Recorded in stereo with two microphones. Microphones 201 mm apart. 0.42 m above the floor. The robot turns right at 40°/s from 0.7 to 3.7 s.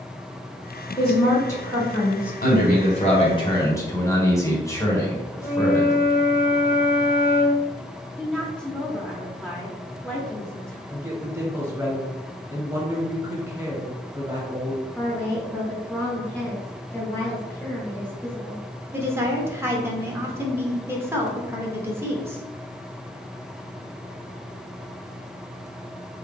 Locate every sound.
1.0 s a woman speaking: 135° left, 1.6 m; by 2.3 s 170° right, 1.6 m
2.4 s a man speaking: 110° left, 1.3 m; by 5.9 s 160° left, 1.3 m
5.4 s a flute: 50° left (ahead or behind), 1.6 m
8.2 s a woman speaking: 5° left (ahead or behind), 0.7 m
10.9 s a man speaking: 10° right (ahead or behind), 1.1 m
14.9 s a woman speaking: 10° left (ahead or behind), 1.1 m
18.9 s a woman speaking: 10° right (ahead or behind), 0.8 m